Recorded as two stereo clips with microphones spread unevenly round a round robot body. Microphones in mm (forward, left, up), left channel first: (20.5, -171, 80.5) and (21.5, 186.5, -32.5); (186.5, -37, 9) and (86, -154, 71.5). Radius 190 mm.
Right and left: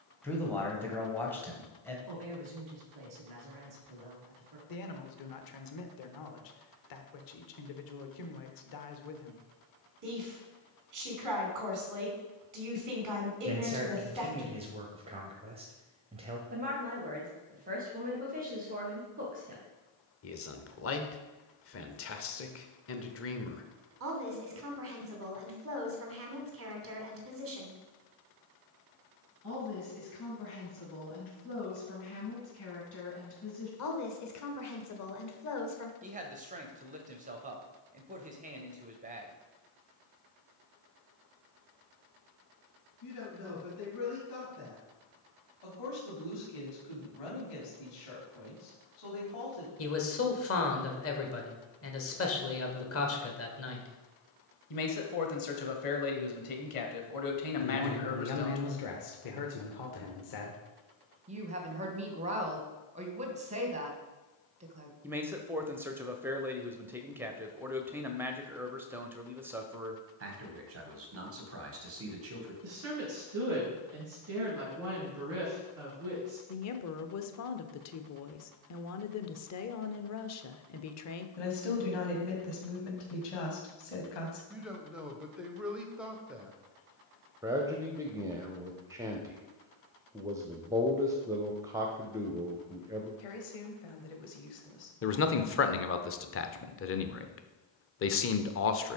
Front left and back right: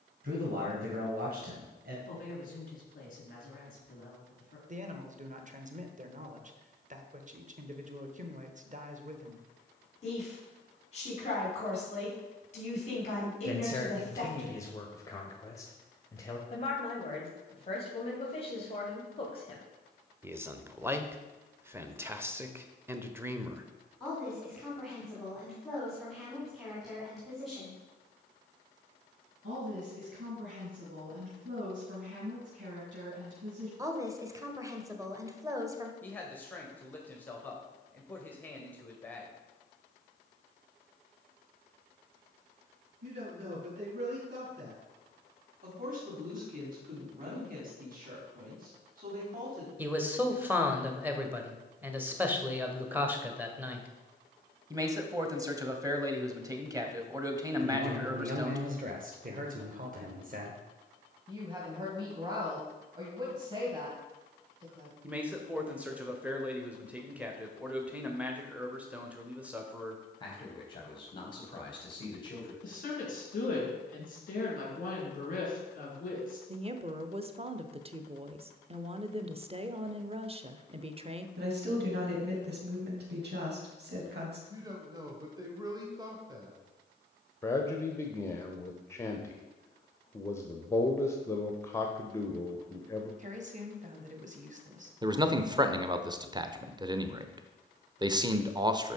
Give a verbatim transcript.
Through the water the girl watched him, and obey resumed his place in Mazarin's pillow. The animals do not transmit their knowledge. That which each individual accumulates dies with him. Thief! She cried coarsely. Do you think I'm ignorant of the fact? Continued his work of conquest until. But mark my words, the first woman who fishes for him hooks him. He is unpolite, fantastic, and a dreamer. All this is comprehensible and flows from Hamlet's character and position. All this is comprehensible and flows from Hamlet's character and position. All this is comprehensible and flows from. He had the strength to lift himself up and put his hand into his bag. You don't know, but they really thought that. Of course the Blueskins couldn't run against these sharp points, so they halted. He was so fond of everybody, and especially of Lukashka that night. You may set forth in search of a fair lady who has been taken captive, or to obtain a magic herb or stone. The young man was dressed. The herdsman called to him and said, You haven't heard me growl, or you wouldn't say that. Declare. You may set forth in search of a fair lady who has been taken captive, or to obtain a magic herb or stone to relieve a sufferer. After which I was not surprised to see the children. The servant stood and stared like one bereft of wits. The emperor was fond of the two boys, and wanted them to stay on in Russia and be trained. But I still do not admit this movement to be just, said Katz. You don't know, but they really thought that. Tragedy began with Chanty, who was the boldest little cockadoodle who ever. Harry soon found that it was useless. There was nothing threatening about this detachment, at any rate. They seemed awestruck.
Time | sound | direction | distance
0.2 | a man speaking | 175° left | 2.0 m
2.1 | a woman speaking | 65° left | 3.5 m
4.7 | a man speaking | 90° right | 1.4 m
10.0 | a woman speaking | 75° left | 3.5 m
13.4 | a man speaking | 50° left | 1.3 m
16.5 | a woman speaking | 40° left | 2 m
20.2 | a man speaking | 30° right | 1.1 m
24.0 | a woman speaking | 130° left | 2.5 m
29.4 | a woman speaking | 150° right | 5 m
33.8 | a woman speaking | 45° right | 1.9 m
36.0 | a man speaking | 80° left | 1.4 m
43.0 | a man speaking | 135° right | 4 m
45.6 | a woman speaking | 95° right | 3.5 m
49.8 | a man speaking | 30° right | 1.9 m
54.7 | a man speaking | 50° right | 1.9 m
57.6 | a man speaking | 95° right | 1.2 m
61.3 | a woman speaking | 150° left | 1.7 m
65.0 | a man speaking | 105° left | 1.0 m
70.2 | a man speaking | 75° left | 2.5 m
72.6 | a woman speaking | 45° left | 5 m
76.5 | a woman speaking | 70° right | 0.8 m
81.4 | a woman speaking | 115° right | 3 m
84.5 | a man speaking | 145° left | 1.2 m
87.4 | a man speaking | 40° left | 1.0 m
93.2 | a woman speaking | 80° right | 2.0 m
95.0 | a man speaking | 45° right | 0.8 m